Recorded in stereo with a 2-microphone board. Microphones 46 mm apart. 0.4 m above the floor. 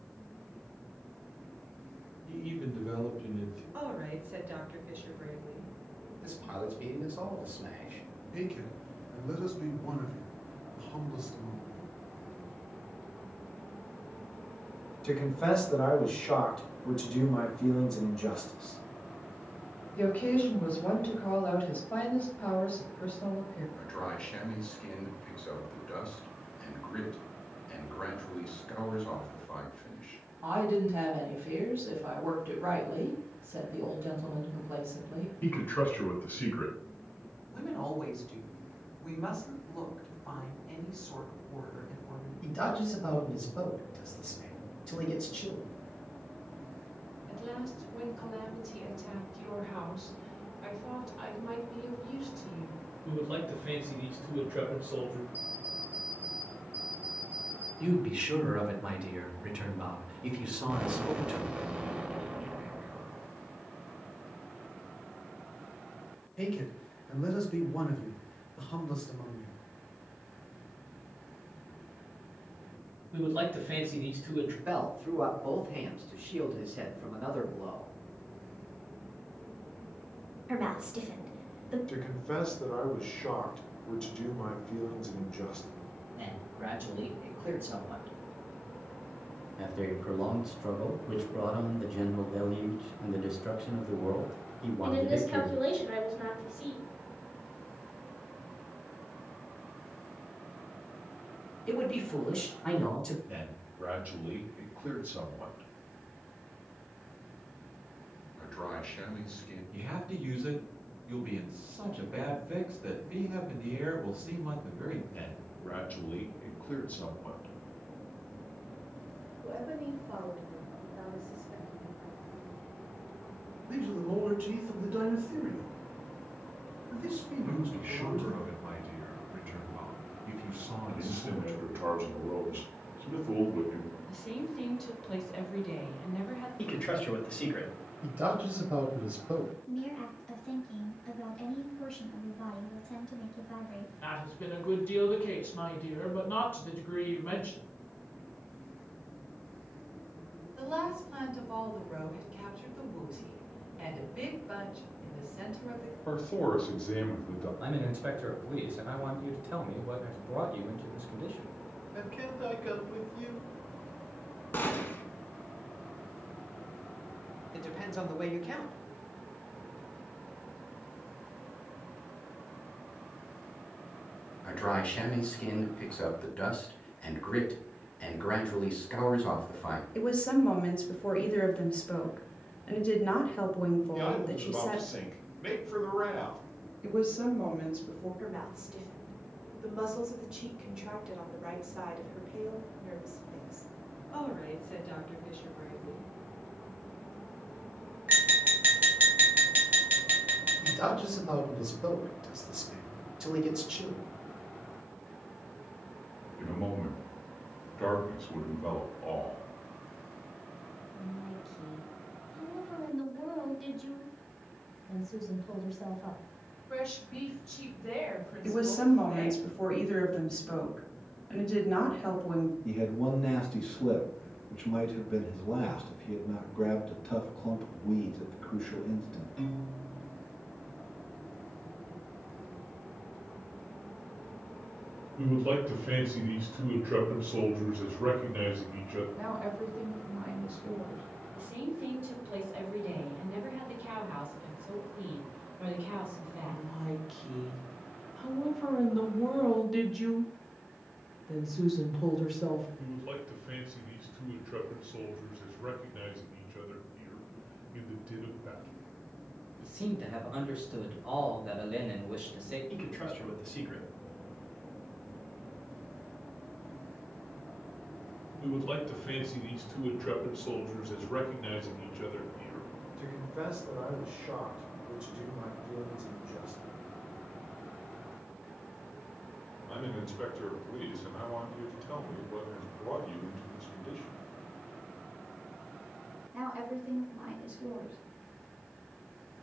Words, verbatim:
He even developed an int- All right, said Doctor Fisher bravely. This pilot's beating us all to smash. Aiken, and let us meet one of you, the humblest among you. To confess that I was shocked were to do my feelings an injustice. The occasion was one to call out his finest powers of personal appearance. A dry chamois skin picks out the dust and grit and gradually scours off the fine finish. I didn't have any fears if I worked it rightly, said the old gentleman complacently. He could trust you with the secret. Women always do. We mustn't look to find any sort of order in order. He dodges about in his boat, does this man, till he gets chilled. At last, when calamity attacked your house, I thought I might be of use to you. We would like to fancy these two intrepid soldiers. You'd be surer of it, my dear, returned Bob, if you saw and spoke to him. Aiken, and let us be one of you, the humblest among you. We would like to fancy these two intrepid... Bell threw up both hands to shield his head from another blow. Her mouth stiffened. The... To confess that I was shocked were to do my feelings an injustice. Then, gradually, it cleared somewhat. After a prolonged struggle, which brought on the general deluge and the destruction of the world, he won the victory. And in this calculation I was not deceived. It would be foolish, I know, to... Then, gradually, it cleared somewhat. A dry chamois skin. You have to use it. You'll be in such a bad fix that being up in the air will seem like the very... Then, gradually, it cleared somewhat. Ebony followed him without a suspecting effect. These are the molar teeth of the Dinotherium. This being be sure of it, my dear, returned Bob. If you saw an instant after Tarzan arose, Smith old with him. The same thing took place every day, and never had... He could trust you with the secret. He dodges about in his boat. The mere act of thinking about any portion of your body will tend to make it vibrate. That has been a good deal the case, my dear, but not to the degree you mention. The last plant of all the row had captured the woozy, and a big bunch in the center of the... Arthoris examined the duck. I'm an inspector of police, and I want you to tell me what has brought you into this condition. And can't I come with you? It depends on the way you count. A dry chamois skin picks up the dust and grit and gradually scours off the fine. It was some moments before either of them spoke, and it did not help Wingfold that she sat... To sink. Make for the raft. It was some moments before... Her mouth stiffened. The muscles of the cheek contracted on the right side of her pale, nervous face. All right, said Doctor Fisher bravely. He dodges about in his boat, does this man, till he gets chilled. In a moment, darkness would envelop all. Mikey, however in the world did you... And Susan pulled herself up. Fresh beef cheap there, Principal. It was some moments before either of them spoke, and it did not help when... He had one nasty slip, which might have been his last if he had not grabbed a tough clump of weeds at the crucial instant. We would like to fancy these two intrepid soldiers as recognizing each other. Now everything of mine is yours. The same thing took place every day, and never had the cow house been so clean, nor the cows so fat. Mikey, however in the world did you... Then Susan pulled herself... We would like to fancy these two intrepid soldiers as recognizing each other here in the din of battle. He seemed to have understood all that Olenin wished to say. He could trust her with the secret. We would like to fancy these two intrepid soldiers as recognizing each other here. To confess that I was shocked, or to do my feelings injustice. I'm an inspector of police, and I want you to tell me what has brought you into this condition. Now everything of mine is yours.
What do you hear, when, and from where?
2.3 s a man speaking: 20° right (ahead or behind), 1.2 m; by 3.6 s 15° right (ahead or behind), 1.1 m
3.7 s a woman speaking: 45° right (ahead or behind), 1.1 m
6.2 s a man speaking: 40° right (ahead or behind), 1.4 m
8.3 s a man speaking: 20° right (ahead or behind), 1.1 m
15.0 s a man speaking: 10° left (ahead or behind), 2.0 m
20.0 s a woman speaking: 35° left (ahead or behind), 1.7 m
23.8 s a man speaking: 20° left (ahead or behind), 1.4 m
30.4 s a woman speaking: 60° right (ahead or behind), 1.9 m
35.4 s a man speaking: 40° left (ahead or behind), 1.6 m
37.5 s a woman speaking: 5° left (ahead or behind), 2.5 m
42.4 s a man speaking: 5° left (ahead or behind), 1.9 m
47.3 s a woman speaking: 5° right (ahead or behind), 1.8 m
53.0 s a man speaking: 40° right (ahead or behind), 1.6 m
55.3 s an alarm clock: 35° right (ahead or behind), 1.4 m
57.8 s a man speaking: 25° right (ahead or behind), 0.9 m
60.7 s an explosion: 25° right (ahead or behind), 0.5 m
66.4 s a man speaking: 15° left (ahead or behind), 1.0 m
73.1 s a man speaking: 45° right (ahead or behind), 2.5 m
74.7 s a man speaking: 45° right (ahead or behind), 1.7 m
80.5 s a woman speaking: 25° right (ahead or behind), 0.9 m
81.9 s a man speaking: 15° left (ahead or behind), 0.8 m
86.2 s a man speaking: 50° right (ahead or behind), 2.5 m
89.6 s a man speaking: 15° right (ahead or behind), 1.2 m
94.8 s a woman speaking: 15° right (ahead or behind), 1.2 m
101.7 s a man speaking: 15° left (ahead or behind), 1.3 m
103.3 s a man speaking: 40° right (ahead or behind), 2.5 m
108.4 s a man speaking: 15° left (ahead or behind), 1.2 m
109.7 s a man speaking: 40° right (ahead or behind), 1.6 m
115.1 s a man speaking: 35° left (ahead or behind), 1.0 m
119.4 s a woman speaking: 35° right (ahead or behind), 1.0 m
123.7 s a man speaking: 45° right (ahead or behind), 1.2 m
127.4 s a man speaking: 45° right (ahead or behind), 1.2 m
130.9 s a man speaking: 65° right (ahead or behind), 2.0 m
134.1 s a woman speaking: 5° left (ahead or behind), 1.1 m
136.6 s a man speaking: 25° left (ahead or behind), 1.3 m
138.0 s a man speaking: 45° right (ahead or behind), 1.5 m
139.7 s a woman speaking: 10° left (ahead or behind), 2 m
144.0 s a woman speaking: 40° left (ahead or behind), 1.7 m
150.6 s a woman speaking: 25° right (ahead or behind), 1.6 m
156.1 s a man speaking: 15° left (ahead or behind), 0.9 m
157.6 s a man speaking: 40° right (ahead or behind), 1.3 m
161.9 s a man speaking: 45° right (ahead or behind), 1.8 m
164.5 s a gunshot: 50° left (ahead or behind), 0.6 m
167.5 s a woman speaking: centre (ahead or behind), 0.8 m
174.4 s a man speaking: 25° left (ahead or behind), 1.2 m
179.9 s a woman speaking: 25° left (ahead or behind), 0.9 m
183.9 s a man speaking: 5° left (ahead or behind), 1.1 m
186.8 s a woman speaking: 30° right (ahead or behind), 1.9 m
188.2 s a woman speaking: 20° right (ahead or behind), 1.1 m
194.1 s a woman speaking: 25° left (ahead or behind), 1.2 m
198.1 s tapping: 45° right (ahead or behind), 1.4 m
200.6 s a man speaking: 20° right (ahead or behind), 1.2 m
206.4 s a man speaking: 10° left (ahead or behind), 1.4 m
210.9 s a woman speaking: centre (ahead or behind), 1.0 m
216.7 s a woman speaking: centre (ahead or behind), 2 m
218.4 s a woman speaking: 10° left (ahead or behind), 2.5 m
222.6 s a man speaking: 10° left (ahead or behind), 2 m
229.4 s a piano: 10° left (ahead or behind), 1.2 m
235.2 s a man speaking: 45° right (ahead or behind), 1.1 m
239.2 s a woman speaking: 40° right (ahead or behind), 1.8 m
241.3 s a woman speaking: 50° right (ahead or behind), 2.0 m
246.5 s a woman speaking: 5° right (ahead or behind), 0.8 m
252.8 s a man speaking: 35° right (ahead or behind), 1.2 m
259.6 s a man speaking: 25° right (ahead or behind), 1.7 m
262.7 s a man speaking: 10° left (ahead or behind), 2.5 m
268.4 s a man speaking: 10° left (ahead or behind), 1.2 m
273.0 s a man speaking: 25° right (ahead or behind), 1.2 m
279.7 s a man speaking: centre (ahead or behind), 1.0 m
286.3 s a woman speaking: 40° right (ahead or behind), 1.7 m